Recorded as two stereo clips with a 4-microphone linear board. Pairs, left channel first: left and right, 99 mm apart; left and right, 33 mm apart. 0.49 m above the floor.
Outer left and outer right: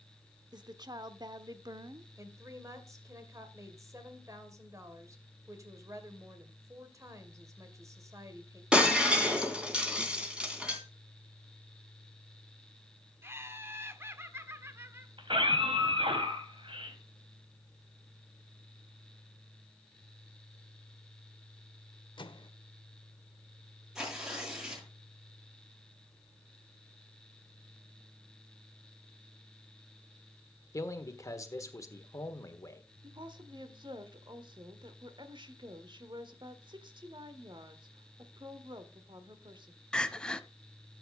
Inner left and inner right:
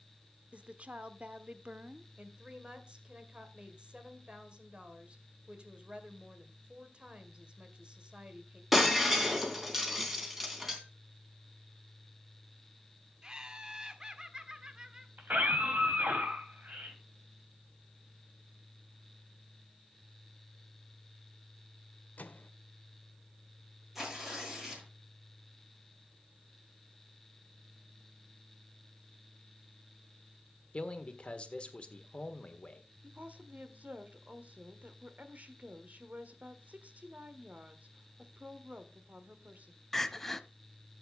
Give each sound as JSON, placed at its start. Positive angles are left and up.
{"t": 0.5, "sound": "a woman speaking", "side_deg": -45, "distance_m": 0.9}
{"t": 2.2, "sound": "a woman speaking", "side_deg": -35, "distance_m": 2.0}
{"t": 8.7, "sound": "breaking glass", "side_deg": -10, "distance_m": 3.0}
{"t": 13.2, "sound": "laughter", "side_deg": -25, "distance_m": 1.3}
{"t": 15.2, "sound": "a scream", "side_deg": -60, "distance_m": 4.0}
{"t": 22.2, "sound": "a microwave", "side_deg": 55, "distance_m": 1.1}
{"t": 23.9, "sound": "tearing paper", "side_deg": -5, "distance_m": 9.0}
{"t": 30.7, "sound": "a man speaking", "side_deg": 30, "distance_m": 1.5}
{"t": 33.0, "sound": "a woman speaking", "side_deg": -55, "distance_m": 1.5}
{"t": 39.9, "sound": "crying", "side_deg": 10, "distance_m": 0.7}